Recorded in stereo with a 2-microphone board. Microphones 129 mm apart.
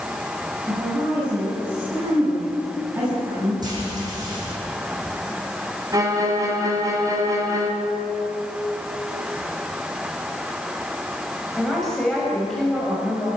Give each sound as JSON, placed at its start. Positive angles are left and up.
{"t": 0.7, "sound": "a woman speaking", "side_deg": -20, "distance_m": 6.5}
{"t": 3.6, "sound": "frying", "side_deg": -30, "distance_m": 9.5}
{"t": 5.9, "sound": "a violin", "side_deg": -25, "distance_m": 4.0}
{"t": 11.6, "sound": "a woman speaking", "side_deg": 5, "distance_m": 5.0}